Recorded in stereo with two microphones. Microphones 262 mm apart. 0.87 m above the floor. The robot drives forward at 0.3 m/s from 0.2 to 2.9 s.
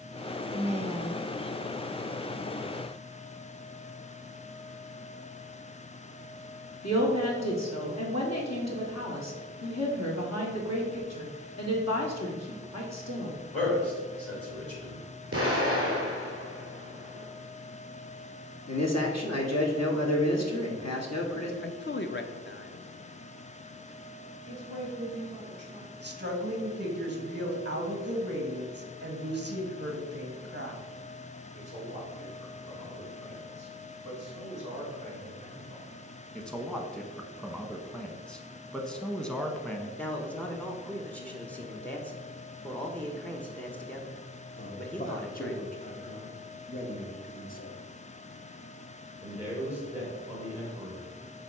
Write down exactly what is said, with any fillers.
네. The old man did so, and when they came to the palace, he hid her behind the great picture and advised her to keep quite still. First, said Sir Richard. In this action, I judge no other minister and pass no criticism. I fully recognize. Struggling figures reeled out of the radiance, and Lucy heard a faint cry. It's a lot different from other planets, but so is our planet. It's a lot different from other planets, but so is our planet. Now, it was not at all clear that she should have seen him dancing, for all the eight cranes had danced together. Uh, but he thought it true. And there was death on the Emperor.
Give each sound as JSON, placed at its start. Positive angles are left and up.
{"t": 0.5, "sound": "a woman speaking", "side_deg": -25, "distance_m": 0.8}
{"t": 6.8, "sound": "a woman speaking", "side_deg": 80, "distance_m": 1.6}
{"t": 13.5, "sound": "a man speaking", "side_deg": 60, "distance_m": 2.5}
{"t": 15.3, "sound": "an explosion", "side_deg": -55, "distance_m": 1.9}
{"t": 18.7, "sound": "a man speaking", "side_deg": 75, "distance_m": 1.3}
{"t": 21.6, "sound": "a man speaking", "side_deg": 45, "distance_m": 0.6}
{"t": 24.5, "sound": "a woman speaking", "side_deg": -45, "distance_m": 2.5}
{"t": 26.0, "sound": "a woman speaking", "side_deg": -40, "distance_m": 1.2}
{"t": 31.5, "sound": "a man speaking", "side_deg": -25, "distance_m": 3.0}
{"t": 36.3, "sound": "a man speaking", "side_deg": 5, "distance_m": 0.9}
{"t": 40.0, "sound": "a man speaking", "side_deg": 5, "distance_m": 0.9}
{"t": 44.6, "sound": "a man speaking", "side_deg": 35, "distance_m": 1.0}
{"t": 49.2, "sound": "a man speaking", "side_deg": -5, "distance_m": 3.0}